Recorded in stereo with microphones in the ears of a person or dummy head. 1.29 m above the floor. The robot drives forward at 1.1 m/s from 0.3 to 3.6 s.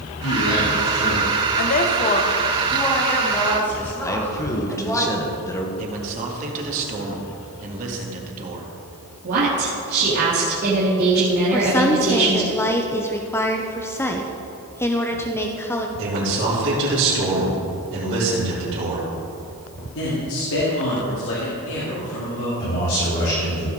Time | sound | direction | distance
0.2 | a man speaking | 85° left | 3 m
1.6 | a woman speaking | 55° left (ahead or behind) | 0.7 m
4.0 | a man speaking | 20° left (ahead or behind) | 1.6 m
5.8 | a man speaking | 45° right (ahead or behind) | 1.8 m
9.2 | a woman speaking | 45° right (ahead or behind) | 2 m
11.5 | a woman speaking | 15° left (ahead or behind) | 0.8 m
16.0 | a man speaking | 65° right (ahead or behind) | 3.5 m
19.9 | a man speaking | 70° left (ahead or behind) | 2 m
22.6 | a man speaking | 60° left (ahead or behind) | 3.5 m